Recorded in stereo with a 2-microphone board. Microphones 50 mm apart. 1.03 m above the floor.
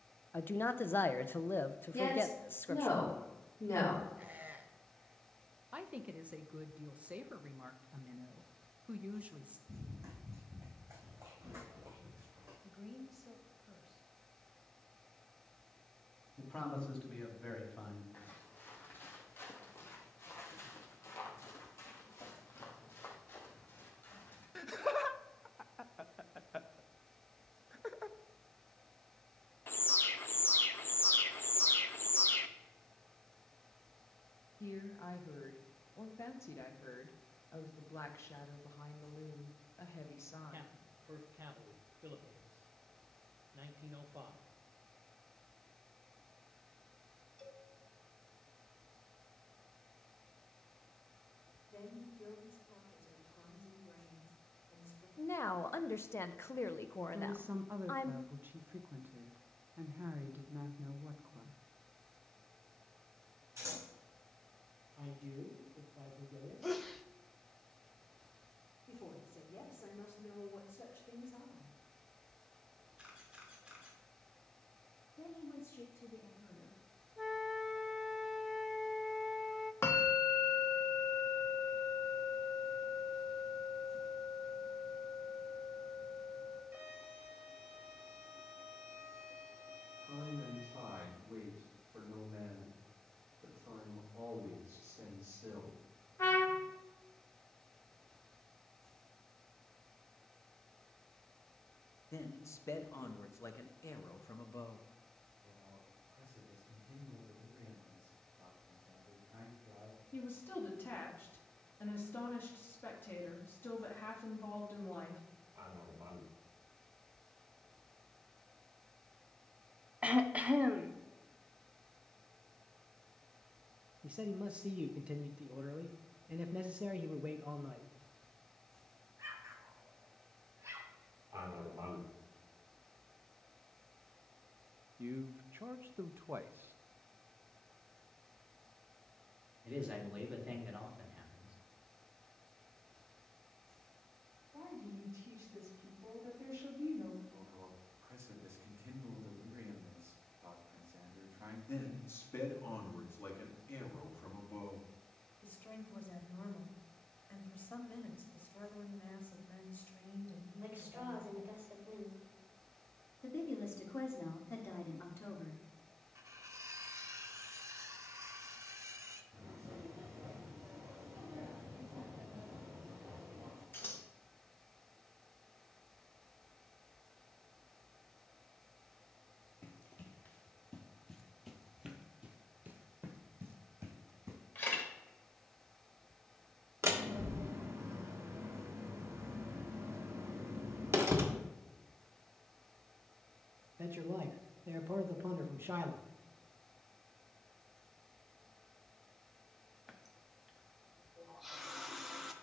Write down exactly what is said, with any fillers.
I do not desire to live to Yet, forget Scripture. no, no. I think it is a good deal safer, remarked a minnow, who usually s- the green silk purse. It promises to be a very fine purse. Here I heard, or fancied I heard, of the black shadow behind the loom, a heavy sigh. Captain, First Cavalry, Philippines, nineteen oh five. Then he filled his pockets with crumbs and grains, and sprinkled. Now understand clearly, Coronel. There was some other I'm... club which he frequented, and Harry did not know what club. I do, replied Virgilius. Before I say yes, I must know what such things are. Then he went straight to the Emperor. Time and tide wait for no man, but time always stands still. Then sped onwards like an arrow from a bow. Without precipice continual delivery endless, thought Prince Andrew, trying to drive. He was still detached, an astonished spectator, still but half involved in life. Anormal. He said he must see you, continued the orderly, and if necessary he would wait all night. Anormal. You've charged them twice. It is, I believe, a thing that often happens. Why do you teach this people that there shall be no... Without precipice continual delivery endless, thought Prince Andrew, trying... Then sped onwards like an arrow from a bow. His strength was abnormal, and for some minutes the struggling mass of men strained and heaved like straws in a gust of wind. The bibulus de Quesnel had died in October. Bet your life. They are part of the plunder from Shiloh.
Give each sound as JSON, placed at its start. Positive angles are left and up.
{"t": 0.3, "sound": "a man speaking", "side_deg": 45, "distance_m": 0.6}
{"t": 1.9, "sound": "a woman speaking", "side_deg": 80, "distance_m": 2.5}
{"t": 4.2, "sound": "a squeak", "side_deg": -35, "distance_m": 0.8}
{"t": 5.7, "sound": "a woman speaking", "side_deg": -25, "distance_m": 0.7}
{"t": 9.7, "sound": "running footsteps", "side_deg": -70, "distance_m": 3.0}
{"t": 12.6, "sound": "a woman speaking", "side_deg": 0, "distance_m": 1.3}
{"t": 16.4, "sound": "a man speaking", "side_deg": 20, "distance_m": 2.0}
{"t": 18.1, "sound": "footsteps", "side_deg": 40, "distance_m": 2.5}
{"t": 24.6, "sound": "laughter", "side_deg": -5, "distance_m": 0.6}
{"t": 29.7, "sound": "an alarm", "side_deg": 50, "distance_m": 0.6}
{"t": 34.6, "sound": "a woman speaking", "side_deg": 70, "distance_m": 1.2}
{"t": 40.5, "sound": "a man speaking", "side_deg": -50, "distance_m": 1.1}
{"t": 47.4, "sound": "a cowbell", "side_deg": 15, "distance_m": 1.7}
{"t": 51.7, "sound": "a woman speaking", "side_deg": 55, "distance_m": 2.5}
{"t": 55.2, "sound": "a woman speaking", "side_deg": 60, "distance_m": 0.6}
{"t": 57.1, "sound": "a woman speaking", "side_deg": -45, "distance_m": 0.8}
{"t": 63.6, "sound": "scissors", "side_deg": -80, "distance_m": 5.0}
{"t": 64.9, "sound": "a man speaking", "side_deg": -35, "distance_m": 1.9}
{"t": 66.6, "sound": "a sneeze", "side_deg": 0, "distance_m": 0.9}
{"t": 68.9, "sound": "a woman speaking", "side_deg": 60, "distance_m": 2.5}
{"t": 73.0, "sound": "a camera shutter", "side_deg": -20, "distance_m": 2.5}
{"t": 75.2, "sound": "a woman speaking", "side_deg": 60, "distance_m": 1.5}
{"t": 77.2, "sound": "a flute", "side_deg": -10, "distance_m": 0.5}
{"t": 79.8, "sound": "a bell", "side_deg": 55, "distance_m": 1.1}
{"t": 86.7, "sound": "a violin", "side_deg": -45, "distance_m": 4.5}
{"t": 90.0, "sound": "a man speaking", "side_deg": -50, "distance_m": 3.5}
{"t": 96.2, "sound": "a trumpet", "side_deg": 65, "distance_m": 1.9}
{"t": 102.1, "sound": "a man speaking", "side_deg": 70, "distance_m": 1.0}
{"t": 105.4, "sound": "a man speaking", "side_deg": -80, "distance_m": 5.0}
{"t": 110.1, "sound": "a woman speaking", "side_deg": 45, "distance_m": 2.0}
{"t": 115.5, "sound": "a man speaking", "side_deg": -70, "distance_m": 3.0}
{"t": 120.0, "sound": "throat clearing", "side_deg": -30, "distance_m": 0.7}
{"t": 124.0, "sound": "a man speaking", "side_deg": -25, "distance_m": 0.6}
{"t": 129.2, "sound": "an explosion", "side_deg": -75, "distance_m": 1.8}
{"t": 131.3, "sound": "a man speaking", "side_deg": -75, "distance_m": 2.5}
{"t": 135.0, "sound": "a man speaking", "side_deg": -50, "distance_m": 0.6}
{"t": 139.6, "sound": "a man speaking", "side_deg": -20, "distance_m": 2.5}
{"t": 144.5, "sound": "a woman speaking", "side_deg": -75, "distance_m": 5.0}
{"t": 147.3, "sound": "a man speaking", "side_deg": -60, "distance_m": 2.0}
{"t": 151.7, "sound": "a man speaking", "side_deg": 55, "distance_m": 2.0}
{"t": 155.4, "sound": "a woman speaking", "side_deg": 40, "distance_m": 1.8}
{"t": 160.6, "sound": "a woman speaking", "side_deg": -40, "distance_m": 4.0}
{"t": 163.2, "sound": "a woman speaking", "side_deg": 55, "distance_m": 2.0}
{"t": 166.2, "sound": "cutlery clinking", "side_deg": -80, "distance_m": 0.8}
{"t": 169.3, "sound": "footsteps", "side_deg": -75, "distance_m": 3.5}
{"t": 173.7, "sound": "scissors", "side_deg": 45, "distance_m": 1.8}
{"t": 179.6, "sound": "running footsteps", "side_deg": 45, "distance_m": 1.9}
{"t": 184.6, "sound": "a camera shutter", "side_deg": 40, "distance_m": 2.5}
{"t": 186.8, "sound": "a door slam", "side_deg": -60, "distance_m": 1.4}
{"t": 193.8, "sound": "a man speaking", "side_deg": -50, "distance_m": 1.2}
{"t": 199.9, "sound": "a running tap", "side_deg": -5, "distance_m": 1.1}